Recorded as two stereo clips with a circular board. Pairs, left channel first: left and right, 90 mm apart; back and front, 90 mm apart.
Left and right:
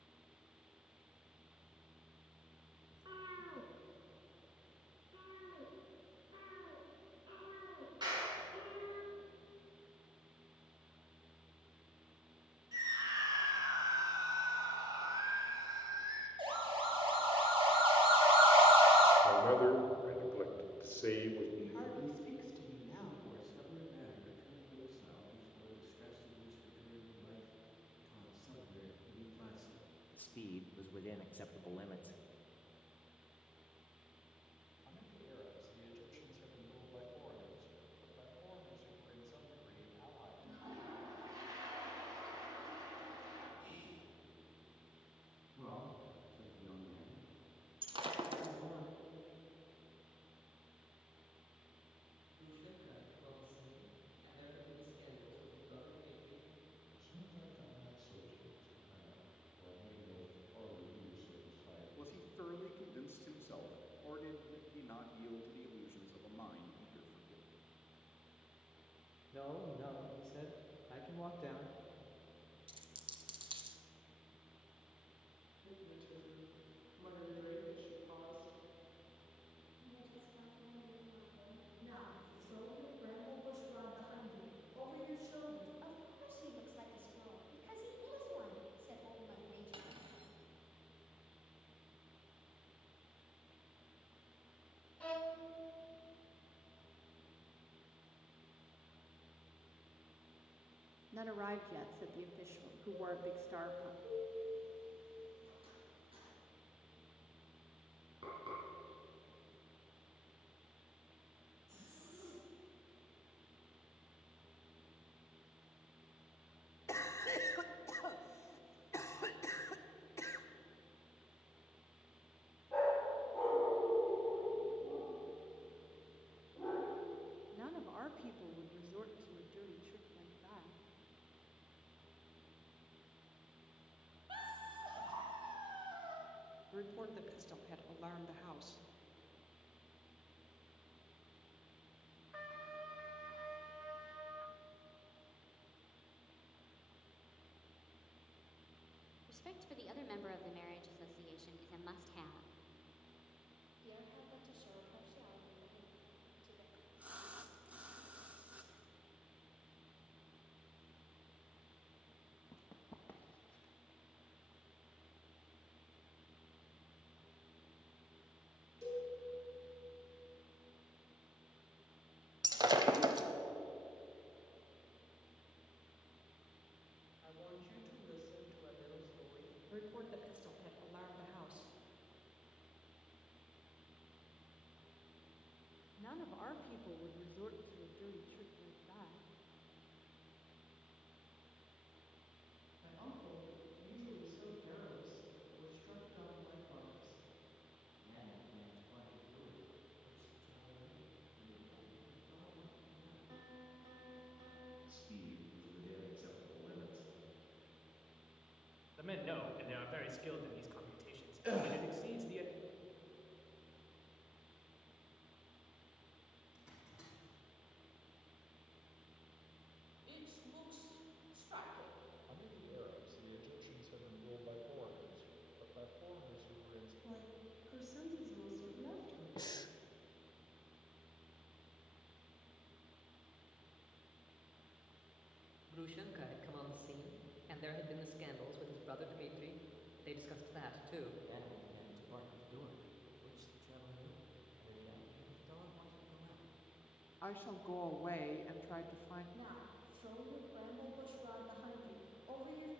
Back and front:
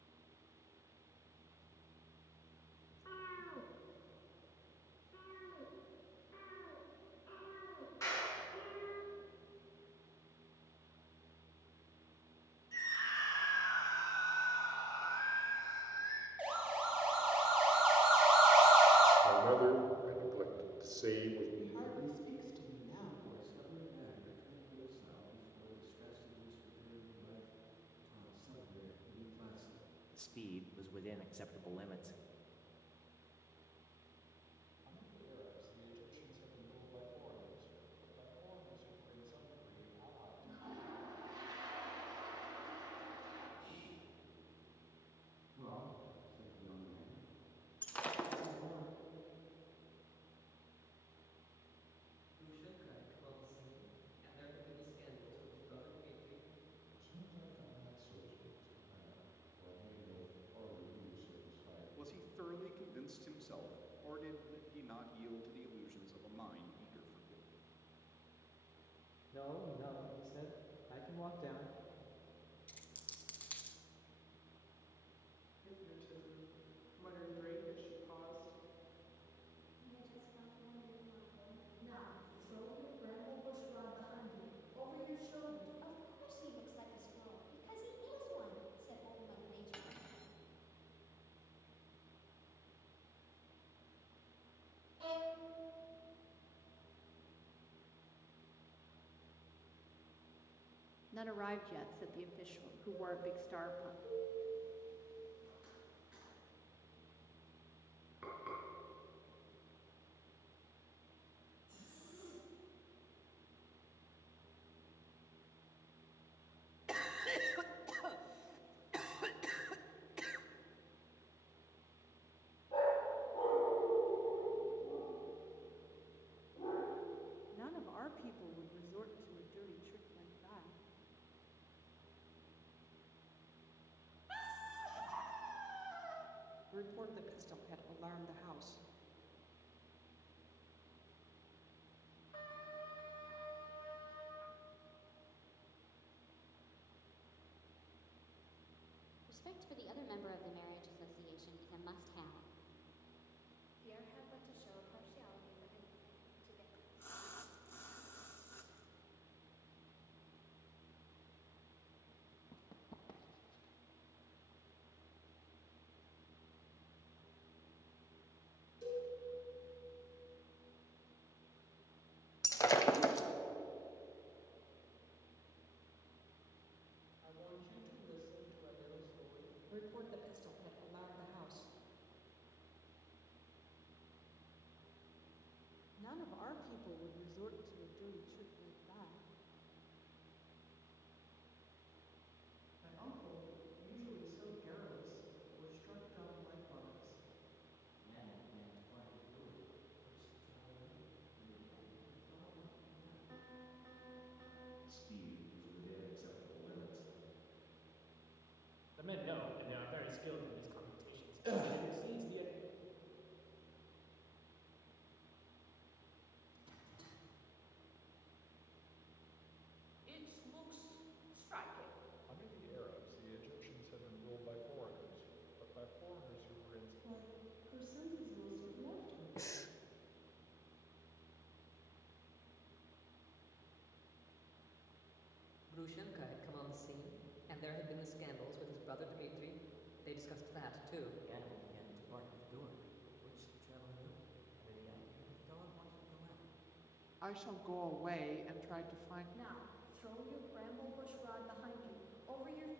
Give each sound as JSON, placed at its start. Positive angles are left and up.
{"t": 2.9, "sound": "a cat meowing", "azimuth_deg": -130, "distance_m": 1.5}
{"t": 8.0, "sound": "a clap", "azimuth_deg": -125, "distance_m": 5.5}
{"t": 12.7, "sound": "a scream", "azimuth_deg": -135, "distance_m": 3.0}
{"t": 16.4, "sound": "a siren", "azimuth_deg": -75, "distance_m": 3.0}
{"t": 19.2, "sound": "a man speaking", "azimuth_deg": 30, "distance_m": 1.7}
{"t": 21.6, "sound": "a woman speaking", "azimuth_deg": 165, "distance_m": 3.0}
{"t": 23.2, "sound": "a man speaking", "azimuth_deg": -5, "distance_m": 2.5}
{"t": 30.1, "sound": "a man speaking", "azimuth_deg": 120, "distance_m": 0.7}
{"t": 34.9, "sound": "a man speaking", "azimuth_deg": 5, "distance_m": 3.0}
{"t": 40.4, "sound": "a toilet flushing", "azimuth_deg": -40, "distance_m": 3.0}
{"t": 43.6, "sound": "whispering", "azimuth_deg": -160, "distance_m": 5.0}
{"t": 45.5, "sound": "a man speaking", "azimuth_deg": -15, "distance_m": 5.0}
{"t": 47.8, "sound": "breaking glass", "azimuth_deg": -105, "distance_m": 1.3}
{"t": 52.3, "sound": "a man speaking", "azimuth_deg": -105, "distance_m": 6.0}
{"t": 56.9, "sound": "a man speaking", "azimuth_deg": 5, "distance_m": 2.0}
{"t": 62.0, "sound": "a man speaking", "azimuth_deg": 100, "distance_m": 1.4}
{"t": 69.3, "sound": "a man speaking", "azimuth_deg": 175, "distance_m": 1.2}
{"t": 72.7, "sound": "a dropped coin", "azimuth_deg": -110, "distance_m": 0.8}
{"t": 75.6, "sound": "a woman speaking", "azimuth_deg": -105, "distance_m": 3.5}
{"t": 79.8, "sound": "a woman speaking", "azimuth_deg": -100, "distance_m": 6.0}
{"t": 81.8, "sound": "a woman speaking", "azimuth_deg": -40, "distance_m": 6.5}
{"t": 85.8, "sound": "a woman speaking", "azimuth_deg": -155, "distance_m": 3.5}
{"t": 89.7, "sound": "cutlery clinking", "azimuth_deg": -100, "distance_m": 1.7}
{"t": 95.0, "sound": "a violin", "azimuth_deg": 15, "distance_m": 1.5}
{"t": 101.1, "sound": "a woman speaking", "azimuth_deg": -105, "distance_m": 0.7}
{"t": 102.9, "sound": "a chime", "azimuth_deg": -80, "distance_m": 5.0}
{"t": 108.2, "sound": "frying", "azimuth_deg": -75, "distance_m": 5.0}
{"t": 111.7, "sound": "a zipper", "azimuth_deg": -145, "distance_m": 5.5}
{"t": 116.9, "sound": "a cough", "azimuth_deg": 75, "distance_m": 0.9}
{"t": 122.7, "sound": "a dog barking", "azimuth_deg": 175, "distance_m": 4.5}
{"t": 127.5, "sound": "a woman speaking", "azimuth_deg": -150, "distance_m": 0.9}
{"t": 134.3, "sound": "laughter", "azimuth_deg": -80, "distance_m": 2.5}
{"t": 136.7, "sound": "a woman speaking", "azimuth_deg": -5, "distance_m": 0.9}
{"t": 142.3, "sound": "a trumpet", "azimuth_deg": -175, "distance_m": 1.2}
{"t": 149.3, "sound": "a woman speaking", "azimuth_deg": 175, "distance_m": 1.0}
{"t": 153.8, "sound": "a woman speaking", "azimuth_deg": -115, "distance_m": 2.5}
{"t": 156.7, "sound": "a splash", "azimuth_deg": -150, "distance_m": 0.9}
{"t": 162.5, "sound": "running footsteps", "azimuth_deg": 145, "distance_m": 1.2}
{"t": 168.8, "sound": "a cowbell", "azimuth_deg": -145, "distance_m": 5.0}
{"t": 172.4, "sound": "breaking glass", "azimuth_deg": -130, "distance_m": 1.1}
{"t": 177.2, "sound": "a woman speaking", "azimuth_deg": -5, "distance_m": 3.0}
{"t": 179.7, "sound": "a woman speaking", "azimuth_deg": -15, "distance_m": 2.0}
{"t": 186.0, "sound": "a woman speaking", "azimuth_deg": 155, "distance_m": 1.0}
{"t": 192.8, "sound": "a woman speaking", "azimuth_deg": -55, "distance_m": 3.5}
{"t": 198.0, "sound": "a man speaking", "azimuth_deg": -145, "distance_m": 5.5}
{"t": 203.3, "sound": "a piano", "azimuth_deg": -50, "distance_m": 2.0}
{"t": 204.8, "sound": "a man speaking", "azimuth_deg": -165, "distance_m": 5.0}
{"t": 209.0, "sound": "a man speaking", "azimuth_deg": 0, "distance_m": 1.7}
{"t": 211.4, "sound": "a gasp", "azimuth_deg": -15, "distance_m": 1.6}
{"t": 216.6, "sound": "a zipper", "azimuth_deg": -10, "distance_m": 5.0}
{"t": 220.1, "sound": "a woman speaking", "azimuth_deg": -75, "distance_m": 2.5}
{"t": 222.3, "sound": "a man speaking", "azimuth_deg": -110, "distance_m": 1.7}
{"t": 227.0, "sound": "a woman speaking", "azimuth_deg": 0, "distance_m": 3.0}
{"t": 229.4, "sound": "breathing", "azimuth_deg": 130, "distance_m": 0.6}
{"t": 235.7, "sound": "a man speaking", "azimuth_deg": -155, "distance_m": 1.6}
{"t": 241.2, "sound": "a man speaking", "azimuth_deg": -50, "distance_m": 2.0}
{"t": 247.2, "sound": "a woman speaking", "azimuth_deg": 70, "distance_m": 0.7}
{"t": 249.3, "sound": "a woman speaking", "azimuth_deg": -75, "distance_m": 2.5}